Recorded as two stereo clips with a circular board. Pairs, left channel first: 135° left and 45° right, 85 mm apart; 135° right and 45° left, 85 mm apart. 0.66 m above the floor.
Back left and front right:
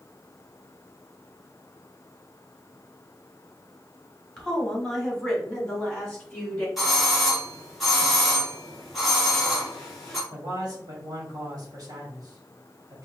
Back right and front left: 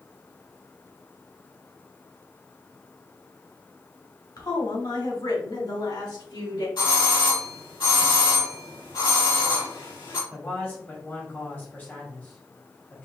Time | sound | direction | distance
4.4 | a woman speaking | 145° right | 1.7 m
6.8 | a doorbell | 135° right | 2 m
10.3 | a man speaking | 70° right | 1.5 m